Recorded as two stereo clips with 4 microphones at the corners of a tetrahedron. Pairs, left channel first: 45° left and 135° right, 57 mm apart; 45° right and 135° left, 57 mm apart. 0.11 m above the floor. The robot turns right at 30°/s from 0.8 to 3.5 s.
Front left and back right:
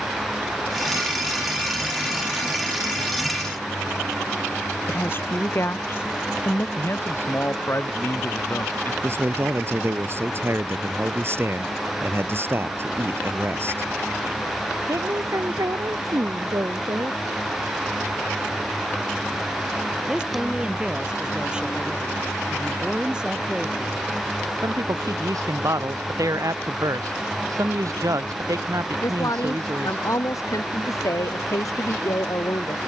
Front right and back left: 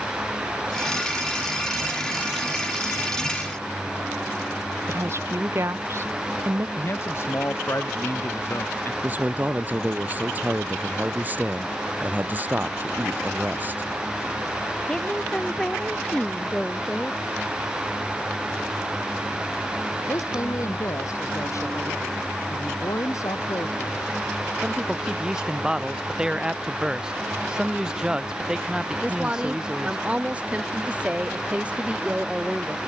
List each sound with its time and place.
4.9 s a woman speaking: 95° left
6.8 s a man speaking: straight ahead
9.0 s a man speaking: 170° right
14.9 s a woman speaking: 120° right
20.1 s a woman speaking: 60° right
24.6 s a man speaking: 145° right
29.0 s a woman speaking: 65° left